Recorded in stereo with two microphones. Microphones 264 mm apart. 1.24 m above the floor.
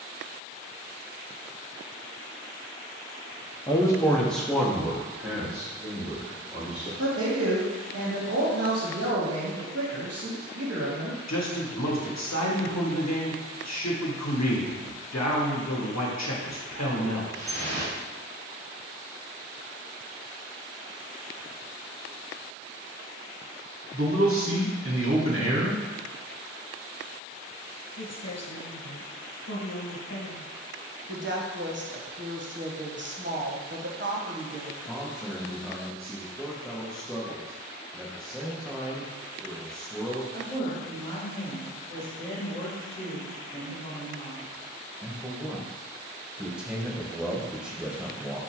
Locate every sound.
3.7 s a man speaking: 15° left (ahead or behind), 0.7 m; by 6.9 s 15° right (ahead or behind), 2.5 m
7.0 s a man speaking: 50° right (ahead or behind), 1.2 m
11.3 s a man speaking: 80° left, 0.8 m
17.3 s dripping: 15° left (ahead or behind), 1.9 m
23.9 s a man speaking: 55° right (ahead or behind), 1.2 m
28.0 s a woman speaking: 65° left (ahead or behind), 1.0 m
31.1 s a woman speaking: 45° right (ahead or behind), 0.7 m
34.8 s a man speaking: 5° left (ahead or behind), 0.7 m
40.3 s a woman speaking: 20° left (ahead or behind), 1.7 m
45.0 s a man speaking: 5° right (ahead or behind), 0.6 m